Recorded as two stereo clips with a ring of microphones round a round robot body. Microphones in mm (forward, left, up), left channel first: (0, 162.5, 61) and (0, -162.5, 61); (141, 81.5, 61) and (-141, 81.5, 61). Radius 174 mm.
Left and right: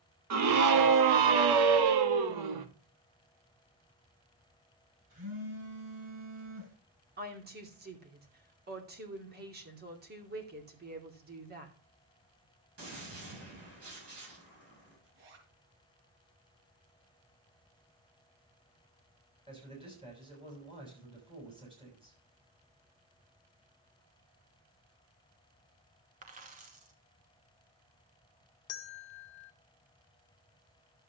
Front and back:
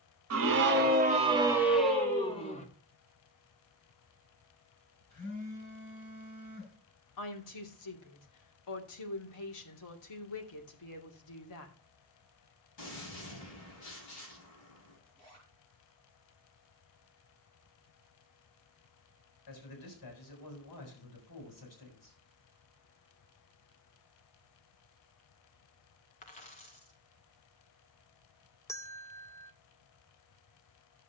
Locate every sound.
0.3 s a scream: 135° right, 1.4 m; by 2.7 s 70° right, 1.6 m
5.1 s a phone buzzing: 55° right, 7 m
7.2 s a woman speaking: 25° right, 2.5 m
12.8 s a gunshot: 40° right, 8 m
15.0 s a zipper: 80° right, 4.5 m
19.5 s a man speaking: 15° right, 7 m
26.2 s a dropped coin: 45° right, 0.8 m
28.7 s a bell: 80° left, 0.8 m